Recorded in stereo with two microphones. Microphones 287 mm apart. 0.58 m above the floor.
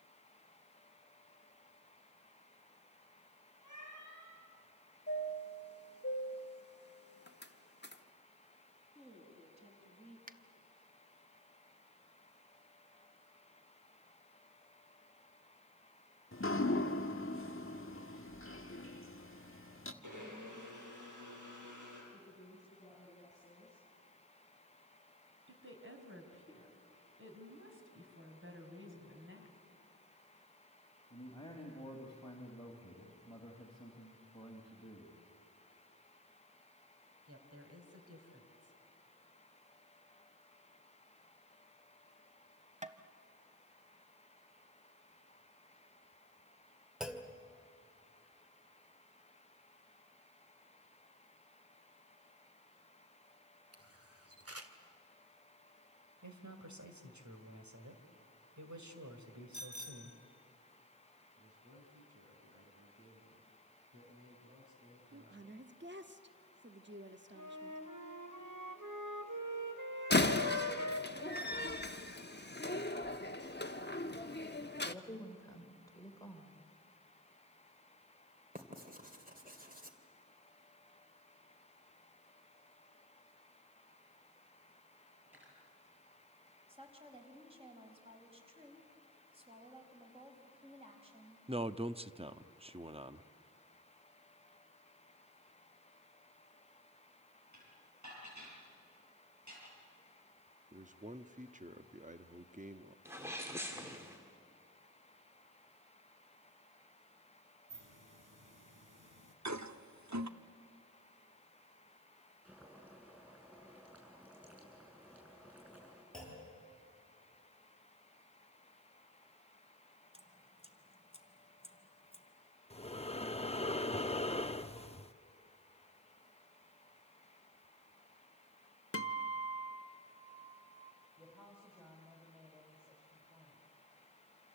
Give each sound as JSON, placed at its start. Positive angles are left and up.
{"t": 3.6, "sound": "a cat meowing", "side_deg": -85, "distance_m": 5.5}
{"t": 5.1, "sound": "a chime", "side_deg": 35, "distance_m": 1.4}
{"t": 8.9, "sound": "a woman speaking", "side_deg": -20, "distance_m": 5.0}
{"t": 10.3, "sound": "a finger snap", "side_deg": -25, "distance_m": 0.8}
{"t": 16.3, "sound": "dripping", "side_deg": 45, "distance_m": 1.4}
{"t": 20.0, "sound": "a blender", "side_deg": -70, "distance_m": 7.5}
{"t": 22.1, "sound": "a woman speaking", "side_deg": 20, "distance_m": 9.0}
{"t": 25.5, "sound": "a woman speaking", "side_deg": -40, "distance_m": 4.5}
{"t": 31.1, "sound": "a man speaking", "side_deg": 15, "distance_m": 3.0}
{"t": 37.3, "sound": "a woman speaking", "side_deg": -50, "distance_m": 3.0}
{"t": 42.8, "sound": "tapping", "side_deg": -25, "distance_m": 1.0}
{"t": 47.0, "sound": "a clunk", "side_deg": 0, "distance_m": 1.9}
{"t": 53.7, "sound": "a camera shutter", "side_deg": -50, "distance_m": 1.9}
{"t": 56.2, "sound": "a man speaking", "side_deg": -65, "distance_m": 3.0}
{"t": 59.5, "sound": "a bicycle bell", "side_deg": -70, "distance_m": 3.0}
{"t": 61.4, "sound": "a man speaking", "side_deg": -50, "distance_m": 5.5}
{"t": 65.1, "sound": "a woman speaking", "side_deg": -35, "distance_m": 1.0}
{"t": 67.3, "sound": "a flute", "side_deg": -75, "distance_m": 2.0}
{"t": 70.1, "sound": "a door slam", "side_deg": 35, "distance_m": 0.9}
{"t": 74.8, "sound": "a woman speaking", "side_deg": 10, "distance_m": 2.5}
{"t": 78.5, "sound": "writing", "side_deg": -30, "distance_m": 2.0}
{"t": 85.3, "sound": "cutlery clinking", "side_deg": -5, "distance_m": 7.0}
{"t": 86.7, "sound": "a woman speaking", "side_deg": -20, "distance_m": 4.5}
{"t": 91.5, "sound": "a man speaking", "side_deg": -20, "distance_m": 0.7}
{"t": 97.5, "sound": "dishes clattering", "side_deg": -65, "distance_m": 8.0}
{"t": 100.7, "sound": "a man speaking", "side_deg": -25, "distance_m": 0.8}
{"t": 103.0, "sound": "a sneeze", "side_deg": -10, "distance_m": 1.9}
{"t": 107.7, "sound": "a hiss", "side_deg": -85, "distance_m": 3.0}
{"t": 109.5, "sound": "a toilet flushing", "side_deg": -65, "distance_m": 0.9}
{"t": 112.5, "sound": "boiling", "side_deg": -5, "distance_m": 7.0}
{"t": 116.1, "sound": "a clunk", "side_deg": 5, "distance_m": 9.5}
{"t": 120.1, "sound": "dripping", "side_deg": -20, "distance_m": 2.0}
{"t": 122.7, "sound": "breathing", "side_deg": 20, "distance_m": 0.6}
{"t": 128.9, "sound": "a guitar", "side_deg": 45, "distance_m": 1.0}
{"t": 131.2, "sound": "a woman speaking", "side_deg": -5, "distance_m": 4.0}